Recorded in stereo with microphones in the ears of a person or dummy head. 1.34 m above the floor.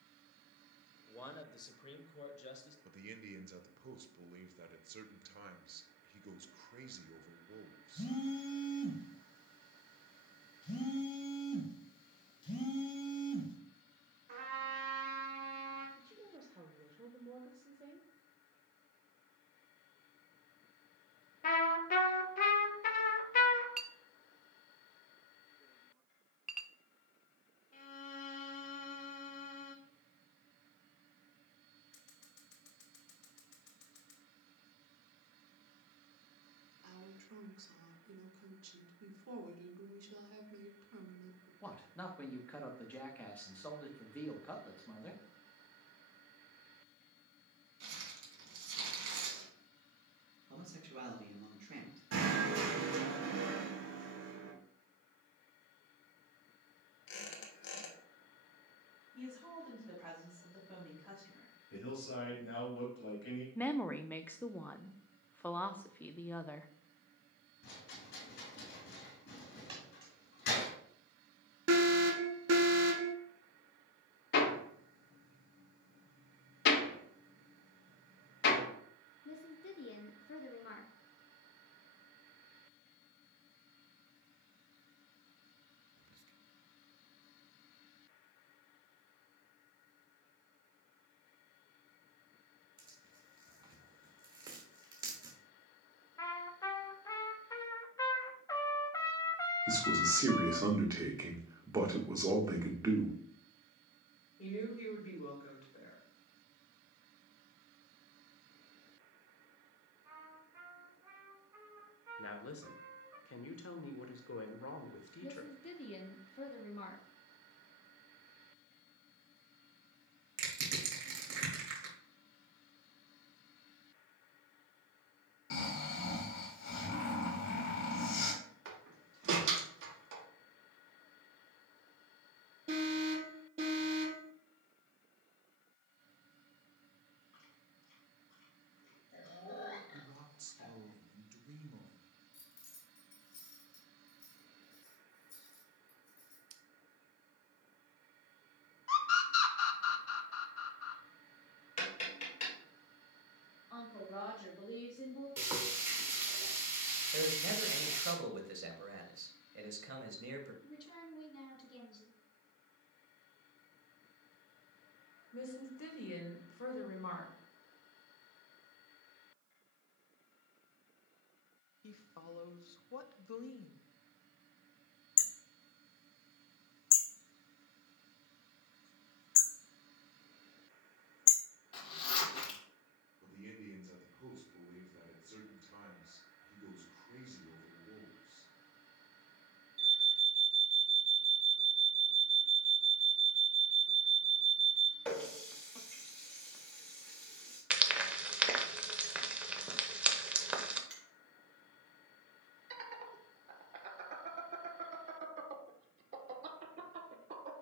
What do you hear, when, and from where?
1.1 s a man speaking: 5° left (ahead or behind), 0.9 m; by 2.8 s 40° left (ahead or behind), 1.4 m
2.9 s a man speaking: 50° right (ahead or behind), 0.9 m
8.0 s a phone buzzing: 25° left (ahead or behind), 1.8 m
14.3 s a trumpet: 50° right (ahead or behind), 2.5 m
16.0 s a woman speaking: 25° right (ahead or behind), 1.0 m
21.4 s a trumpet: 45° left (ahead or behind), 0.9 m
23.8 s a clink: 5° right (ahead or behind), 0.5 m
27.7 s a violin: 40° left (ahead or behind), 0.5 m
31.9 s scissors: 70° left (ahead or behind), 1.4 m
36.8 s a woman speaking: 85° right, 1.4 m
41.6 s a man speaking: 10° left (ahead or behind), 0.9 m
47.8 s crumpling: 75° right (ahead or behind), 2.5 m
50.5 s a man speaking: 55° right (ahead or behind), 3.5 m
52.1 s knocking: 85° right, 1.6 m
57.1 s a squeak: 60° left (ahead or behind), 1.1 m
59.1 s a woman speaking: 5° right (ahead or behind), 3 m
61.7 s a man speaking: 70° left (ahead or behind), 2.5 m
63.5 s a woman speaking: 10° left (ahead or behind), 0.5 m
67.6 s a rattle: 55° left (ahead or behind), 3 m
69.7 s a dropped coin: 30° right (ahead or behind), 2 m
71.7 s an alarm: 60° right (ahead or behind), 1.4 m
74.3 s hammering: 55° left (ahead or behind), 1.6 m
79.2 s a woman speaking: 55° left (ahead or behind), 0.6 m
86.0 s whispering: 75° right (ahead or behind), 0.8 m
92.8 s tearing paper: 25° right (ahead or behind), 1.3 m
96.2 s a trumpet: 20° left (ahead or behind), 0.8 m
99.7 s a man speaking: 20° right (ahead or behind), 1.2 m
104.4 s a woman speaking: 40° left (ahead or behind), 2.5 m
110.0 s a trumpet: 20° right (ahead or behind), 3.5 m
112.2 s a woman speaking: 70° left (ahead or behind), 1.0 m
115.2 s a woman speaking: 35° left (ahead or behind), 0.9 m
120.4 s crushing: 80° right, 2.5 m
125.5 s snoring: 70° left (ahead or behind), 2 m
128.7 s a door slam: 75° right (ahead or behind), 1.6 m
132.7 s an alarm: 40° right (ahead or behind), 4 m
137.3 s chewing: 60° left (ahead or behind), 1.7 m
139.9 s a man speaking: 70° right (ahead or behind), 1.1 m
142.3 s keys jangling: 50° left (ahead or behind), 3 m
146.5 s scissors: 60° right (ahead or behind), 0.7 m
148.9 s a scream: 75° left (ahead or behind), 1.0 m
151.8 s tapping: 40° left (ahead or behind), 2 m
153.7 s a woman speaking: 25° left (ahead or behind), 3 m
155.4 s frying: 15° right (ahead or behind), 2 m
157.1 s a man speaking: 60° right (ahead or behind), 1.3 m
160.6 s a woman speaking: 25° left (ahead or behind), 3.5 m
165.3 s a woman speaking: 65° left (ahead or behind), 1.5 m
171.8 s a woman speaking: 80° left, 0.6 m
175.2 s hammering: 65° left (ahead or behind), 0.7 m
181.7 s a zipper: 30° left (ahead or behind), 1.8 m
183.2 s a man speaking: 45° right (ahead or behind), 3.5 m
189.8 s an alarm: 75° right (ahead or behind), 0.9 m
195.1 s a running tap: 5° left (ahead or behind), 1.4 m
197.7 s frying: 10° right (ahead or behind), 0.8 m
200.9 s a finger snap: 5° right (ahead or behind), 3.5 m
202.7 s laughter: 40° right (ahead or behind), 1.0 m